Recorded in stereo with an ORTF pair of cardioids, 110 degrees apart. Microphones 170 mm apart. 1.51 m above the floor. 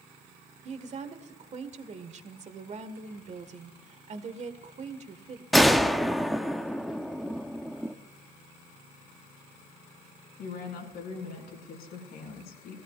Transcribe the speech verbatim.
He examined the quaint arrangements of the rambling building and their yet quainter fittings. He ran up every minute to kiss her hands, eat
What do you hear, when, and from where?
0.7 s a woman speaking: 45° right, 1.5 m
5.5 s a gunshot: straight ahead, 0.7 m
10.4 s a woman speaking: 65° left, 5 m